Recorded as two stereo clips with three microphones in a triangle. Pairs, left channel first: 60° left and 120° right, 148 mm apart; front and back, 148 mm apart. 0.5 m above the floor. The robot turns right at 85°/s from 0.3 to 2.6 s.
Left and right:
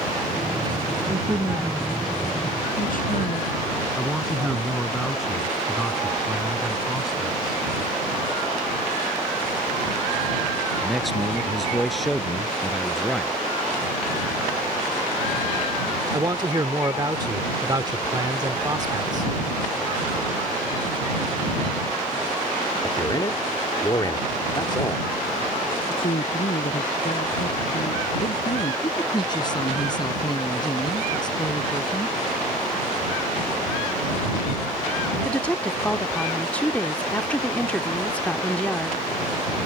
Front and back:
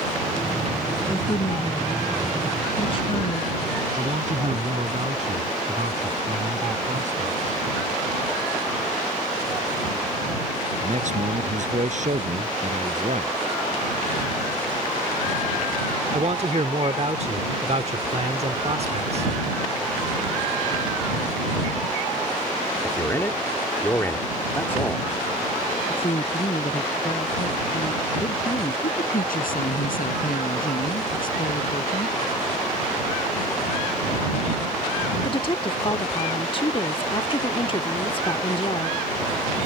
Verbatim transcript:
I want to hear more about you, about your plans and prospects. The next moment, his voice showed me that I was right. I want to hear more about you, about your plans and prospects. If you're in it, you're in it. That's all. The detective called upon me two days after the interview at Scotland Yard.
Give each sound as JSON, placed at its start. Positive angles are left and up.
{"t": 1.1, "sound": "a woman speaking", "azimuth_deg": -80}
{"t": 4.0, "sound": "a man speaking", "azimuth_deg": 150}
{"t": 10.8, "sound": "a man speaking", "azimuth_deg": 150}
{"t": 16.1, "sound": "a man speaking", "azimuth_deg": -170}
{"t": 22.8, "sound": "a man speaking", "azimuth_deg": 55}
{"t": 25.9, "sound": "a woman speaking", "azimuth_deg": 45}
{"t": 28.8, "sound": "a woman speaking", "azimuth_deg": 0}
{"t": 35.2, "sound": "a woman speaking", "azimuth_deg": -15}